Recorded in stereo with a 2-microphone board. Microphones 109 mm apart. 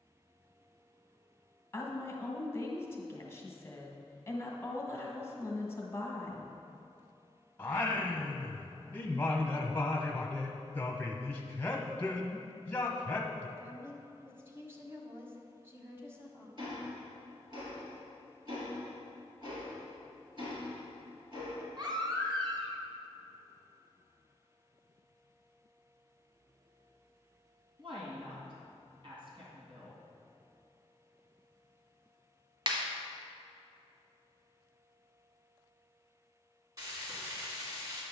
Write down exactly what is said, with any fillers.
"I've my own things to get," she said, "and not all the house linen to buy." Arr, min wunderbare Wange, da bin ich Captain, ja Captain. Finally, with tears in her voice, she heard herself off the boat. "Why not?" asked Cap'n Bill.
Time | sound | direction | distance
1.7 | a woman speaking | 25° left (ahead or behind) | 1.5 m
7.6 | singing | 20° left (ahead or behind) | 1.1 m
13.6 | a woman speaking | 25° right (ahead or behind) | 1.4 m
16.6 | ticking | 45° right (ahead or behind) | 2.5 m
21.8 | a baby crying | 45° right (ahead or behind) | 1.6 m
27.8 | a woman speaking | 50° right (ahead or behind) | 2 m
32.7 | a clap | 50° right (ahead or behind) | 1.1 m
36.8 | frying | 35° right (ahead or behind) | 3 m